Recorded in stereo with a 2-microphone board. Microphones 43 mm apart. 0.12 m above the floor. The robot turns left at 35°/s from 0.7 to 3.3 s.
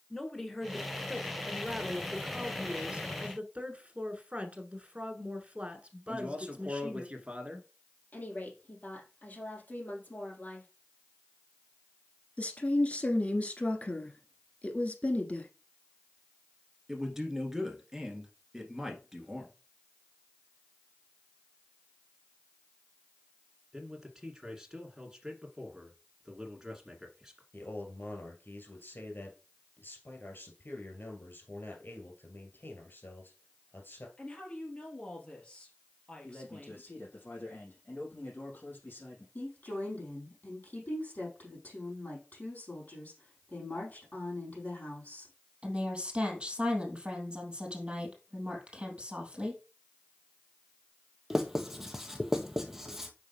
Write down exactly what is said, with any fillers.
Nobody heard the click and rattle of the cogwheels as the third-floor front of the Frogmore Flats buzzed its machinery. Did you also quarrel with your father? At any rate, he thought, I shall have three months more of life. The strange surname struck her. It was Benedict. It would do no good, and it might do harm. Then with the tea tray still held straight before her, the little dressmaker exclaimed, The old monarchies would say that, despite our superior numbers, we're not able to maintain ourselves outside. And how do you know all this? I He explained. led me to a seat at the farther end, and opening a door close beside me. Heath joined in, and keeping step to the tune like two soldiers, they marched on into the house. And they are stanch, silent friends on such a night, remarked Kemp softly.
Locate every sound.
0.1 s a woman speaking: 15° left, 1.2 m; by 7.1 s 75° right, 1.2 m
6.1 s a man speaking: 30° right (ahead or behind), 1.4 m
8.1 s a woman speaking: 40° left (ahead or behind), 4 m
12.4 s a woman speaking: 35° left (ahead or behind), 1.4 m
16.9 s a man speaking: 10° right (ahead or behind), 1.8 m
23.7 s a man speaking: 15° right (ahead or behind), 1.8 m
27.5 s a man speaking: 60° left (ahead or behind), 2.0 m
34.2 s a woman speaking: 25° left (ahead or behind), 3 m
36.2 s a man speaking: 45° left (ahead or behind), 4 m
39.4 s a woman speaking: 40° left (ahead or behind), 4.5 m
45.6 s a woman speaking: 25° right (ahead or behind), 3 m
51.3 s writing: 10° right (ahead or behind), 1.1 m